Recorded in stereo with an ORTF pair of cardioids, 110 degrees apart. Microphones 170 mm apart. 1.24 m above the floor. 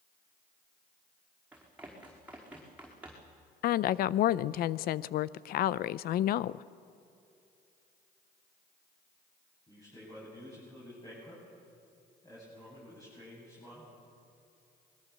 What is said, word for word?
And I got more than ten cents worth of calories, I know. Will you stay by the news until it goes bankrupt? Asked Norman with a strained smile.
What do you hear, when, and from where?
1.5 s running footsteps: 5° right, 5.5 m
3.6 s a woman speaking: 60° left, 0.6 m
9.7 s a man speaking: 20° left, 10 m